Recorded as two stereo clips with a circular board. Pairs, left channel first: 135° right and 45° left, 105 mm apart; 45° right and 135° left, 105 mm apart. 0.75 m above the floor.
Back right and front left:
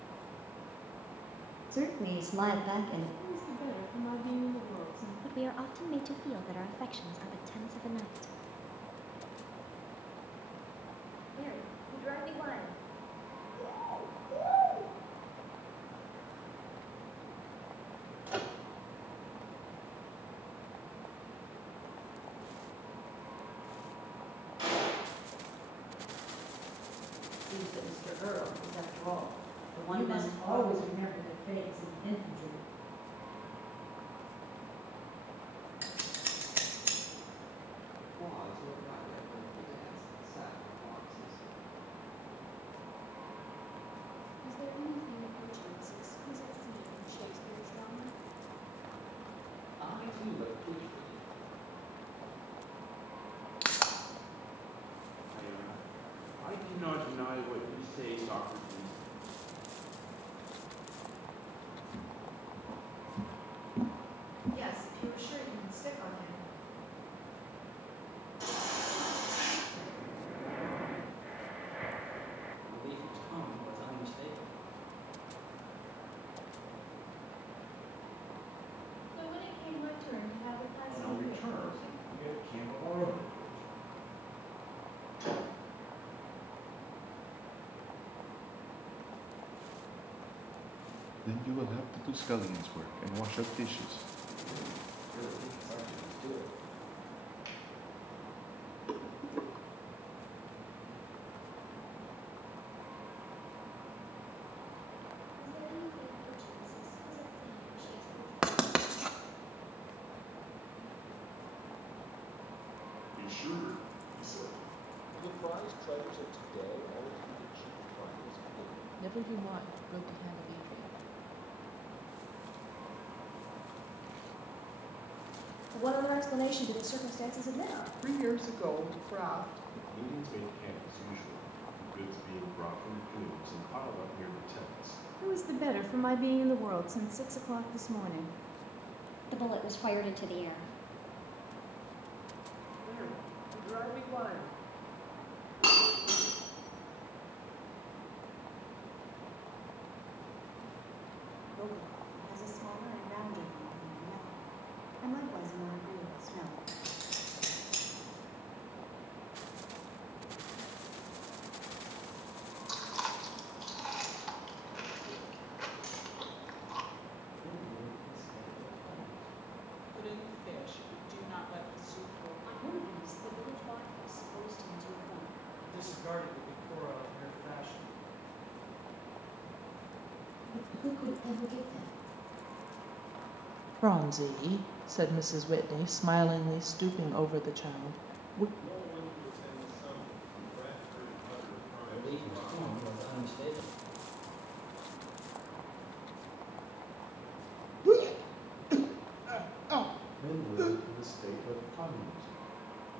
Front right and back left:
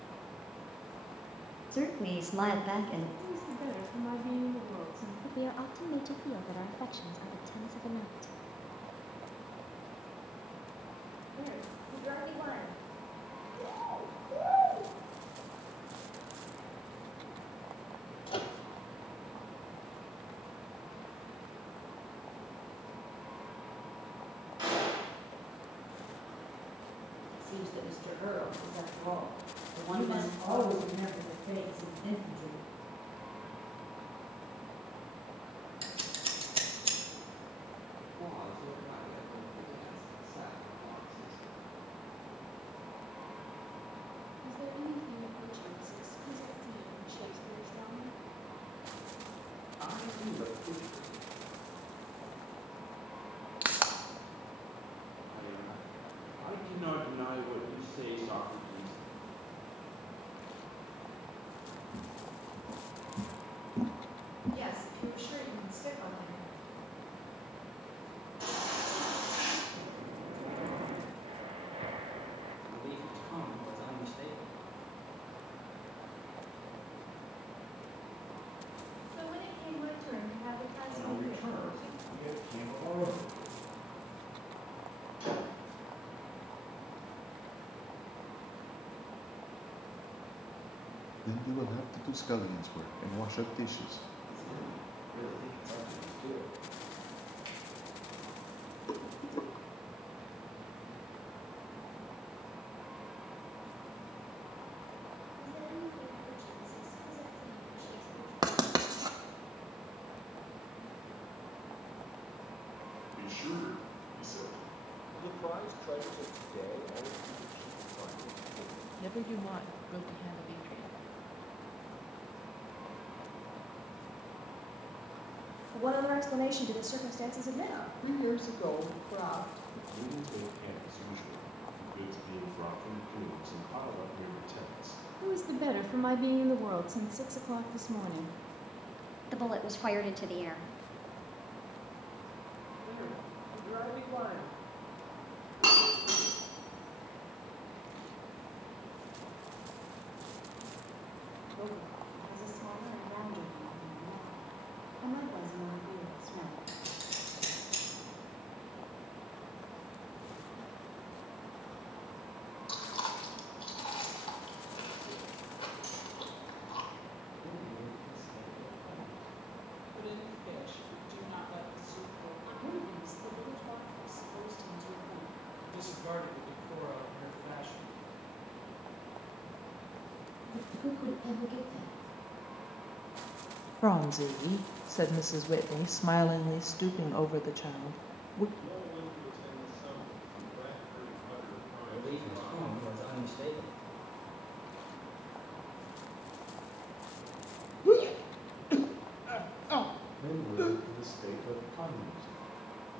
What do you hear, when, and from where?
1.7 s a woman speaking: 10° left, 0.9 m; by 3.1 s 65° left, 1.4 m
3.2 s a woman speaking: 165° right, 0.8 m
5.2 s a woman speaking: 55° right, 0.6 m
11.4 s a woman speaking: 135° left, 2.0 m
13.6 s a bird: 155° right, 2.5 m
18.3 s a microwave: 30° right, 0.8 m
24.6 s a gunshot: 90° left, 3.5 m
27.3 s a woman speaking: 140° left, 2.5 m
29.9 s a woman speaking: 115° left, 4.5 m
35.8 s scissors: 115° left, 1.0 m
38.2 s a woman speaking: 135° left, 1.5 m
44.4 s a woman speaking: 170° left, 1.1 m
49.8 s a man speaking: 60° left, 1.8 m
53.6 s a pop: 170° left, 0.6 m
55.3 s a man speaking: 120° left, 1.5 m
61.8 s footsteps: 120° left, 1.9 m; by 65.2 s 30° right, 0.8 m
64.5 s a woman speaking: 115° left, 3 m
68.4 s a baby crying: 95° left, 5.5 m
69.7 s breathing: 130° left, 0.7 m
72.7 s a man speaking: 65° left, 2 m
79.2 s a woman speaking: 165° right, 3 m
80.9 s a man speaking: 120° left, 4.5 m
85.2 s a door slam: 95° left, 4 m
91.2 s a man speaking: 25° right, 0.7 m
94.3 s a man speaking: 135° left, 4 m
97.5 s a finger snap: 95° left, 1.9 m
98.9 s a rattle: 25° right, 0.7 m
105.4 s a woman speaking: 70° left, 2.5 m
108.4 s writing: 125° left, 0.6 m
113.2 s a man speaking: 75° left, 2.5 m
115.2 s a man speaking: 110° right, 0.9 m
119.0 s a woman speaking: 25° left, 0.6 m
125.7 s a woman speaking: straight behind, 1.2 m
128.0 s a woman speaking: 30° right, 1.1 m
129.9 s a man speaking: 150° left, 1.4 m
135.2 s a woman speaking: 100° left, 0.7 m
139.3 s a woman speaking: 135° right, 0.8 m
142.9 s a woman speaking: 130° left, 1.8 m
145.6 s breaking glass: 85° left, 3.5 m
151.6 s a woman speaking: 105° left, 1.5 m
156.7 s scissors: 145° left, 2 m
162.7 s chewing: 45° right, 0.9 m
165.8 s cutlery clinking: 140° left, 1.5 m
167.4 s a man speaking: 130° left, 4 m
169.9 s a woman speaking: 135° left, 1.7 m
172.4 s a woman speaking: 145° left, 1.6 m
175.6 s a man speaking: 120° left, 3 m
180.5 s a man speaking: 115° left, 5 m
183.8 s a woman speaking: 5° left, 0.5 m
188.6 s a man speaking: 130° left, 3.5 m
191.9 s a man speaking: 165° right, 3 m
197.8 s a shout: 5° left, 0.5 m
200.2 s a man speaking: 90° left, 2 m